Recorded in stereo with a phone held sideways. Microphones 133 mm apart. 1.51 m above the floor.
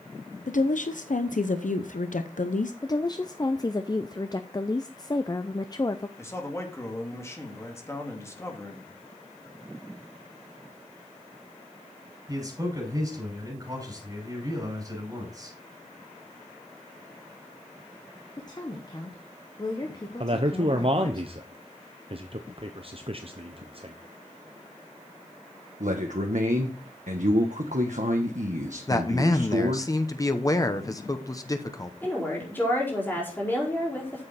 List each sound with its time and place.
0.5 s a woman speaking: 75° left (ahead or behind), 0.7 m
2.8 s a woman speaking: 30° left (ahead or behind), 0.5 m
6.2 s a man speaking: 20° left (ahead or behind), 2.5 m
12.3 s a man speaking: 25° right (ahead or behind), 6 m
18.4 s a woman speaking: 30° left (ahead or behind), 1.3 m
20.2 s a man speaking: 45° right (ahead or behind), 0.7 m
25.8 s a man speaking: 70° right (ahead or behind), 1.2 m
28.9 s a man speaking: 25° left (ahead or behind), 0.9 m
32.0 s a woman speaking: 15° left (ahead or behind), 4.5 m